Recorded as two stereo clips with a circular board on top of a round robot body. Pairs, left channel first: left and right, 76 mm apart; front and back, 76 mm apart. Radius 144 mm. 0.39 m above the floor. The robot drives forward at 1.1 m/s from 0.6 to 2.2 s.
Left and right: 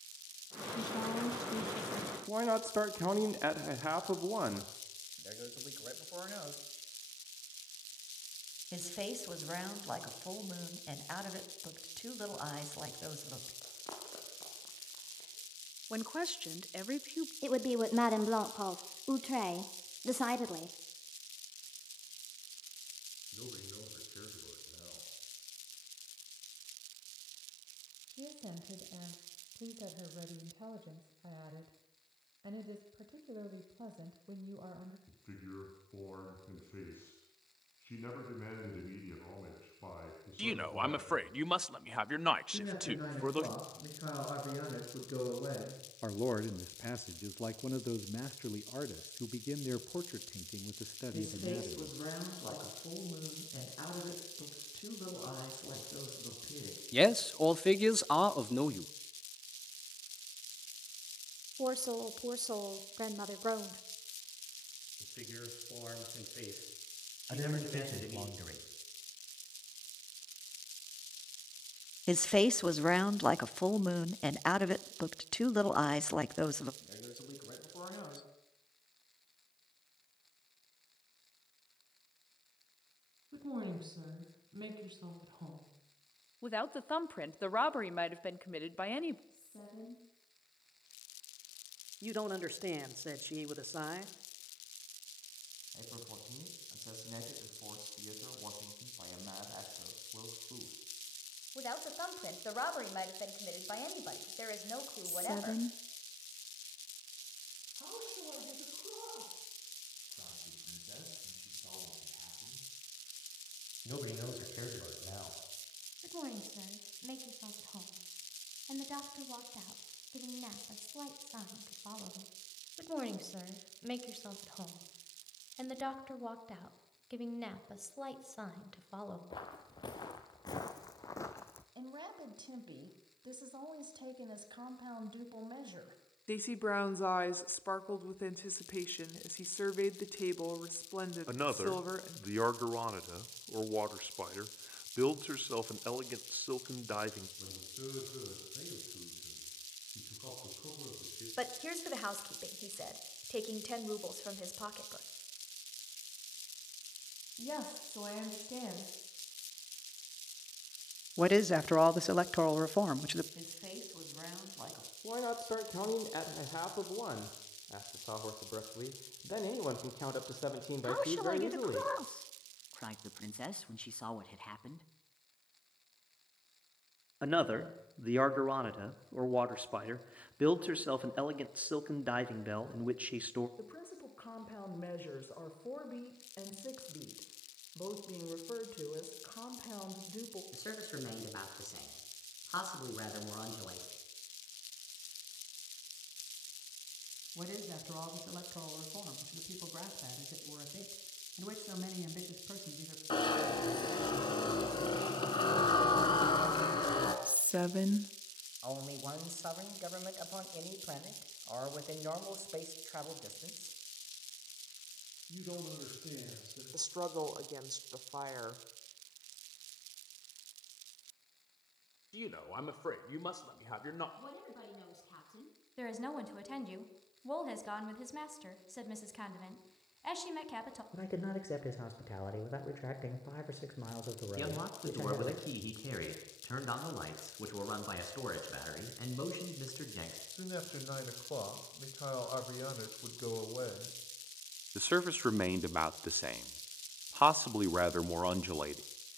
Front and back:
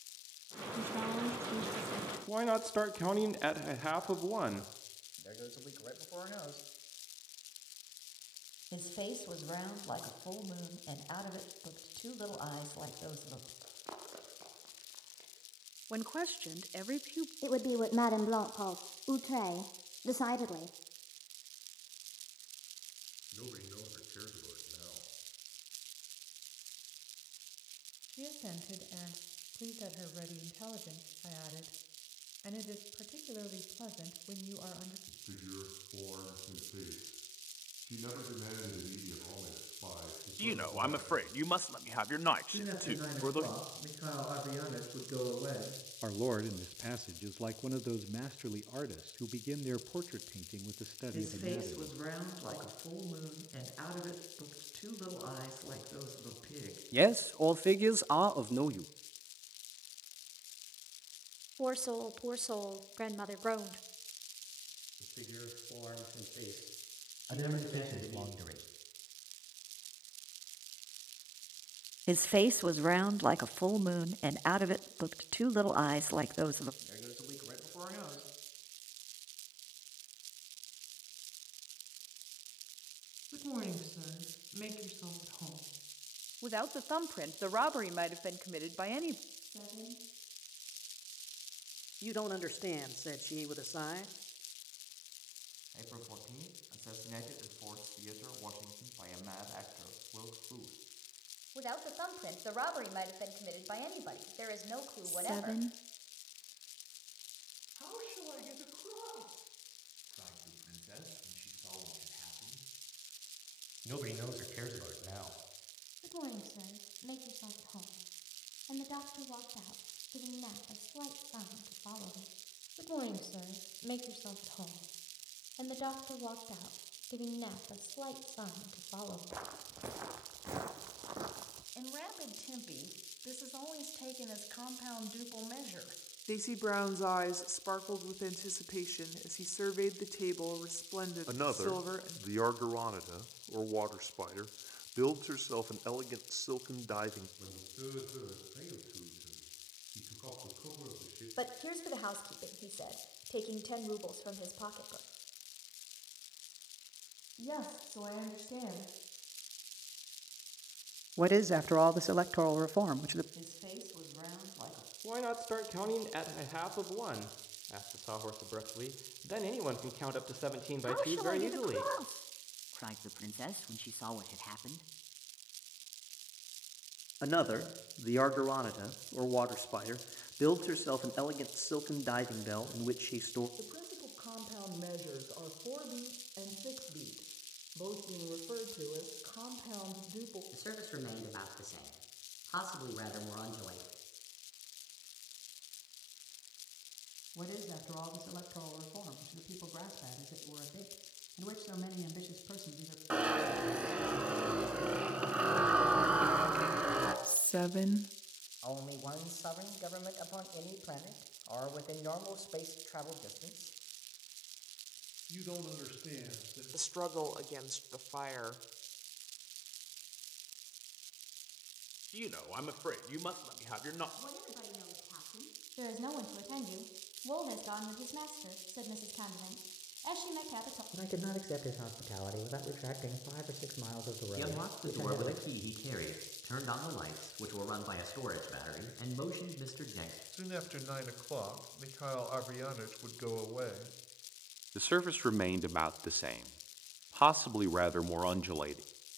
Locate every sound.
0.7 s a woman speaking: 115° left, 4.5 m; by 2.2 s 130° left, 5 m
2.3 s a man speaking: 100° right, 1.6 m
5.2 s a man speaking: 35° right, 3.5 m
8.7 s a woman speaking: straight ahead, 3.5 m
13.6 s running footsteps: 135° left, 9.5 m; by 15.3 s 125° left, 8.5 m
15.9 s a woman speaking: 155° right, 1.1 m
17.4 s a woman speaking: straight ahead, 1.2 m
23.3 s a man speaking: 70° left, 6.5 m
28.1 s a woman speaking: 90° right, 2 m
35.1 s a man speaking: 155° left, 5 m
40.4 s a man speaking: 15° right, 0.8 m
42.5 s a man speaking: 125° left, 6.5 m
46.0 s a man speaking: 115° left, 1.2 m
51.1 s a woman speaking: 80° left, 8 m
56.9 s a man speaking: 170° left, 0.9 m
61.6 s a woman speaking: 100° right, 1.6 m
65.0 s a man speaking: 30° left, 9 m
67.3 s a man speaking: 145° right, 3.5 m
72.1 s a woman speaking: 160° left, 0.8 m
76.8 s a man speaking: 110° left, 5 m
83.3 s a woman speaking: 105° right, 7 m
86.4 s a woman speaking: 145° left, 1.1 m
89.3 s a woman speaking: 120° left, 7.5 m
92.0 s a man speaking: 40° right, 1.5 m
95.7 s a man speaking: 115° right, 4.5 m
101.5 s a woman speaking: 135° left, 2.5 m
105.0 s a woman speaking: 80° left, 1.1 m
107.8 s a man speaking: 110° right, 9.5 m
113.8 s a man speaking: 90° left, 6 m
116.0 s a woman speaking: 30° right, 4 m
122.8 s a woman speaking: 5° right, 3.5 m
129.3 s footsteps: 115° left, 3.5 m; by 131.7 s 155° left, 1.3 m
131.8 s a woman speaking: 95° right, 3.5 m
136.3 s a woman speaking: 35° left, 1.5 m
141.3 s a man speaking: 150° right, 1.3 m
147.4 s a man speaking: 130° left, 9.5 m
151.4 s a woman speaking: straight ahead, 2 m
157.4 s a woman speaking: 30° left, 3.5 m
161.2 s a man speaking: 175° left, 1.0 m
163.3 s a woman speaking: 160° right, 5 m
165.0 s a man speaking: 100° left, 2 m
170.8 s a man speaking: 35° left, 1.4 m
177.2 s a man speaking: 30° right, 1.6 m
183.6 s a woman speaking: 150° left, 3 m
190.5 s a man speaking: 45° left, 5.5 m
197.3 s a man speaking: 35° right, 3.5 m
203.1 s a zipper: 105° left, 2.5 m
207.2 s a woman speaking: 45° right, 1.3 m
208.6 s a man speaking: 40° right, 3 m
215.3 s a man speaking: 105° right, 10 m
216.7 s a woman speaking: 95° right, 1.6 m
222.1 s a man speaking: 65° left, 1.7 m
224.2 s a woman speaking: 50° left, 5 m
225.8 s a woman speaking: straight behind, 3.5 m
230.9 s a man speaking: 40° left, 2.5 m
234.4 s a man speaking: 45° left, 5 m
240.3 s a man speaking: 95° left, 3.5 m
244.8 s a man speaking: 130° right, 1.0 m